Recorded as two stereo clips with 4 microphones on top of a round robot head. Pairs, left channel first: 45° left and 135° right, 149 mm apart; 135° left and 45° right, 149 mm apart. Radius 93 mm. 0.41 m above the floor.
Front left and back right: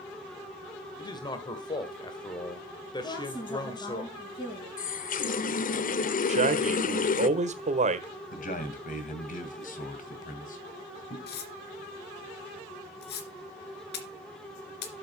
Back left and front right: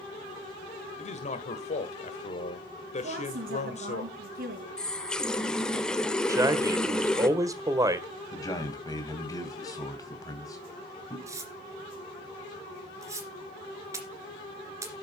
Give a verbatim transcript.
It is not her fault, after all, that she has grown so... Shaggy, who was always polite. The giant made him give the sword to the prince.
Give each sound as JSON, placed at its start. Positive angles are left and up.
{"t": 1.0, "sound": "a man speaking", "azimuth_deg": 100, "distance_m": 1.7}
{"t": 3.0, "sound": "a woman speaking", "azimuth_deg": -15, "distance_m": 7.5}
{"t": 4.8, "sound": "a running tap", "azimuth_deg": 50, "distance_m": 0.8}
{"t": 6.3, "sound": "a man speaking", "azimuth_deg": -110, "distance_m": 1.6}
{"t": 8.3, "sound": "a man speaking", "azimuth_deg": 70, "distance_m": 3.5}
{"t": 11.3, "sound": "tearing paper", "azimuth_deg": 30, "distance_m": 2.5}